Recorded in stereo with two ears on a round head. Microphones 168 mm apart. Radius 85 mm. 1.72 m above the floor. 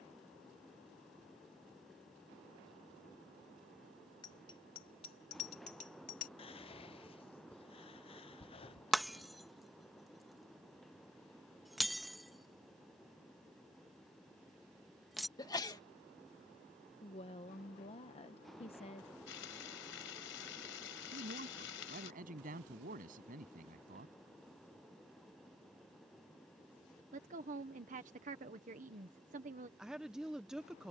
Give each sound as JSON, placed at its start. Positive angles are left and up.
{"t": 4.2, "sound": "a bicycle bell", "side_deg": 25}
{"t": 6.4, "sound": "whispering", "side_deg": 30}
{"t": 8.9, "sound": "breaking glass", "side_deg": 0}
{"t": 15.4, "sound": "a sneeze", "side_deg": 20}
{"t": 17.0, "sound": "a woman speaking", "side_deg": 30}
{"t": 19.3, "sound": "frying", "side_deg": 75}
{"t": 21.1, "sound": "a man speaking", "side_deg": -45}
{"t": 27.1, "sound": "a woman speaking", "side_deg": -40}
{"t": 29.8, "sound": "a woman speaking", "side_deg": -5}